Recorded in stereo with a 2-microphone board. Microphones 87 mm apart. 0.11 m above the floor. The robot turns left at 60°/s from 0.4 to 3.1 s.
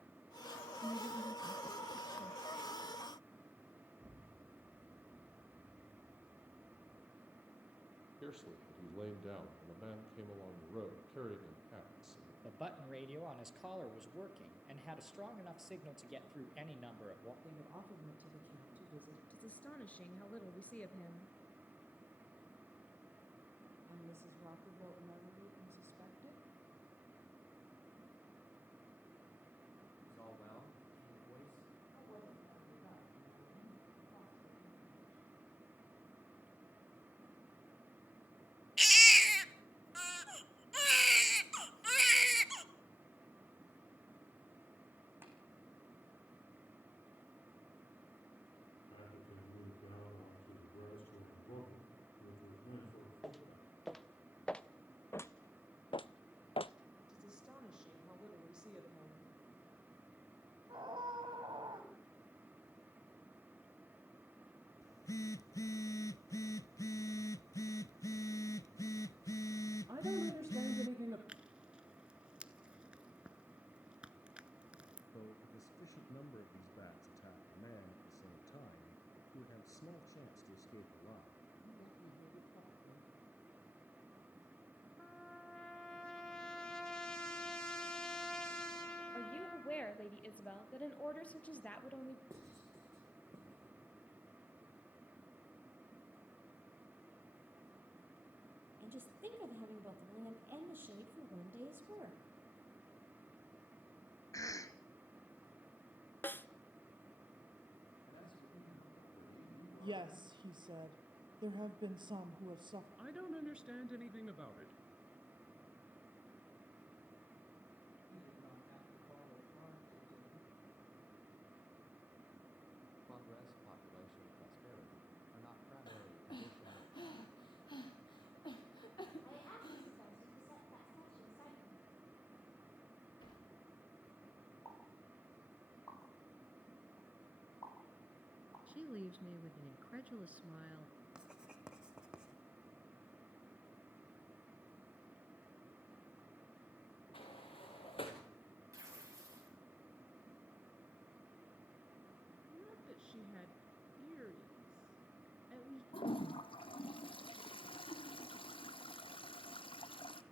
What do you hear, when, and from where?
0.8 s a woman speaking: 20° right (ahead or behind), 1.1 m; by 2.4 s 5° left (ahead or behind), 1.1 m
4.0 s an explosion: 30° right (ahead or behind), 5.5 m
8.2 s a man speaking: 5° right (ahead or behind), 3.5 m
12.4 s a man speaking: 5° right (ahead or behind), 2 m
17.4 s a woman speaking: 20° right (ahead or behind), 4.5 m
19.3 s a woman speaking: 15° left (ahead or behind), 1.8 m
23.9 s a woman speaking: 30° right (ahead or behind), 4 m
30.1 s a man speaking: 25° left (ahead or behind), 8.5 m
31.9 s a woman speaking: 30° left (ahead or behind), 8.5 m
38.8 s a baby crying: centre (ahead or behind), 0.9 m
45.2 s tapping: 25° right (ahead or behind), 3.5 m
48.9 s a man speaking: 80° left, 8 m
53.2 s footsteps: 5° right (ahead or behind), 1.6 m; by 56.7 s 75° left (ahead or behind), 0.6 m
57.1 s a woman speaking: 10° right (ahead or behind), 5.5 m
60.7 s a scream: 55° right (ahead or behind), 5.5 m
64.8 s a phone buzzing: 40° left (ahead or behind), 0.5 m
69.9 s a woman speaking: 30° right (ahead or behind), 4 m
71.3 s tearing paper: 10° right (ahead or behind), 0.9 m
75.1 s a man speaking: 40° left (ahead or behind), 1.4 m
81.6 s a man speaking: 55° left (ahead or behind), 3.5 m
85.0 s a trumpet: 5° left (ahead or behind), 3 m
89.1 s a woman speaking: 15° left (ahead or behind), 2 m
92.3 s writing: 30° right (ahead or behind), 7.5 m
98.8 s a woman speaking: 20° right (ahead or behind), 3.5 m
104.3 s a cough: 40° left (ahead or behind), 1.5 m
106.2 s a snare drum: 25° left (ahead or behind), 0.7 m
108.0 s a man speaking: 60° left (ahead or behind), 8 m
109.8 s a woman speaking: 60° right (ahead or behind), 2 m
113.0 s a woman speaking: 10° right (ahead or behind), 1.4 m
118.1 s a woman speaking: 20° left (ahead or behind), 9 m
123.1 s a man speaking: 5° right (ahead or behind), 3.5 m
125.9 s breathing: 55° left (ahead or behind), 3.5 m
129.2 s a woman speaking: 25° left (ahead or behind), 7.5 m
133.2 s a sliding door: 55° left (ahead or behind), 5.5 m
134.7 s a pop: 35° left (ahead or behind), 7 m
138.7 s a woman speaking: 15° right (ahead or behind), 1.0 m
141.2 s writing: 10° right (ahead or behind), 2 m
147.1 s a sliding door: 80° left, 4 m
148.7 s tearing paper: 35° right (ahead or behind), 3.5 m
152.5 s a woman speaking: 10° right (ahead or behind), 1.2 m
155.9 s a toilet flushing: 75° left (ahead or behind), 1.1 m